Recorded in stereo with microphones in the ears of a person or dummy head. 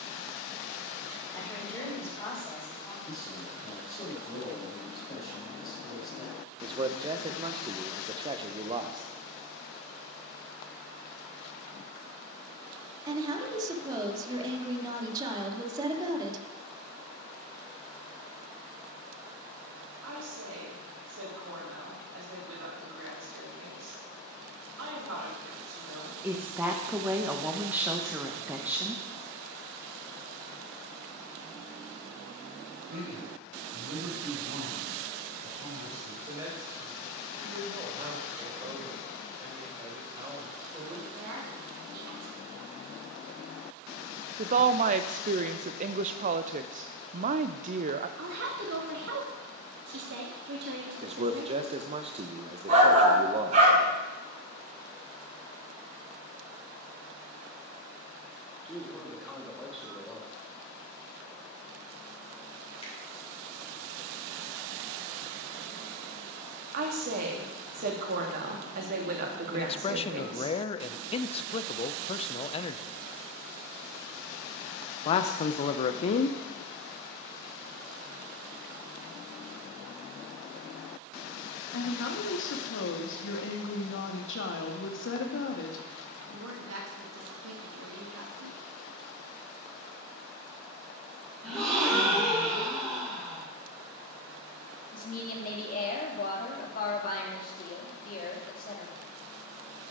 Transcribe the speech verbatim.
After during this process, is worth just as much to you as the treasure you lost. And how do you suppose your angry, naughty child will set about it? I say, said Coronel, as they went up the grand staircase. I am not a prince, you know. Is that the way a woman shows her affection? With all my experience of English politics, my dear, I... I'll have to go for help, he said, returning to his It's worth just as much to you as the treasure you lost. I say, said Coronel, as they went up the grand An expression staircase. Of rare and inexplicable personal energy. Last comes the liver of bean. And how do you suppose your angry, naughty child would set about it? You weren't vexed with disappointment, were you, Jasmine? This medium may be air, water, a bar of iron or steel, the earth, et cetera.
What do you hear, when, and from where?
1.3 s a woman speaking: 25° left (ahead or behind), 6.5 m
3.0 s a man speaking: 35° left (ahead or behind), 4.5 m
6.6 s a man speaking: 35° right (ahead or behind), 1.1 m
13.1 s a woman speaking: 20° right (ahead or behind), 2 m
20.0 s a woman speaking: 75° right (ahead or behind), 6.5 m
26.2 s a woman speaking: 20° right (ahead or behind), 0.9 m
32.9 s a man speaking: 75° right (ahead or behind), 4 m
36.3 s a woman speaking: 30° right (ahead or behind), 3.5 m
41.1 s a woman speaking: 55° right (ahead or behind), 4 m
44.4 s a woman speaking: 50° right (ahead or behind), 0.6 m
48.2 s a woman speaking: 75° right (ahead or behind), 2.5 m
51.0 s a man speaking: 45° right (ahead or behind), 1.1 m
52.7 s a shout: 35° right (ahead or behind), 4 m
58.6 s a man speaking: 10° right (ahead or behind), 1.9 m
62.8 s a finger snap: 40° left (ahead or behind), 6.5 m
66.7 s a woman speaking: 60° right (ahead or behind), 2.0 m
69.5 s a man speaking: 40° left (ahead or behind), 0.5 m
75.0 s a man speaking: 30° left (ahead or behind), 0.5 m
81.7 s a woman speaking: 80° left, 1.8 m
86.3 s a woman speaking: 80° right, 2.5 m
91.4 s a gasp: 10° left (ahead or behind), 4 m
94.9 s a woman speaking: 55° left (ahead or behind), 3 m